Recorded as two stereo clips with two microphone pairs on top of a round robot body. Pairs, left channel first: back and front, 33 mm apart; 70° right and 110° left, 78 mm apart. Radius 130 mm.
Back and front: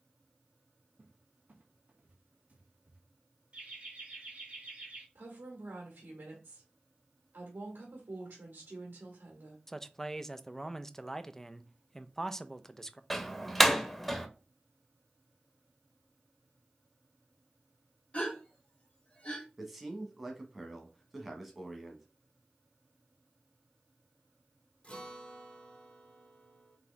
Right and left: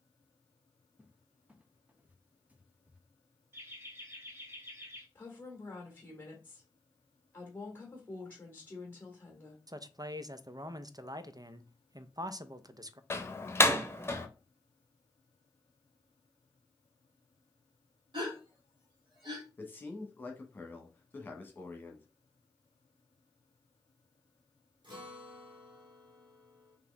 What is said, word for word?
Cover and brown a few minutes. Add one cup of water and stew until tender. Such plays as the Romans delighted in, impossible to describe. It seemed like a pearl to have its orient.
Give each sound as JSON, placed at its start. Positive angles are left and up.
{"t": 1.0, "sound": "a cupboard door", "azimuth_deg": 35, "distance_m": 1.1}
{"t": 3.5, "sound": "laughter", "azimuth_deg": 50, "distance_m": 2.0}
{"t": 5.2, "sound": "a woman speaking", "azimuth_deg": -10, "distance_m": 1.5}
{"t": 9.7, "sound": "a man speaking", "azimuth_deg": 125, "distance_m": 0.6}
{"t": 13.1, "sound": "a door slam", "azimuth_deg": -110, "distance_m": 0.9}
{"t": 18.1, "sound": "a gasp", "azimuth_deg": 135, "distance_m": 2.0}
{"t": 19.6, "sound": "a man speaking", "azimuth_deg": -100, "distance_m": 1.3}
{"t": 24.8, "sound": "a guitar", "azimuth_deg": 130, "distance_m": 1.9}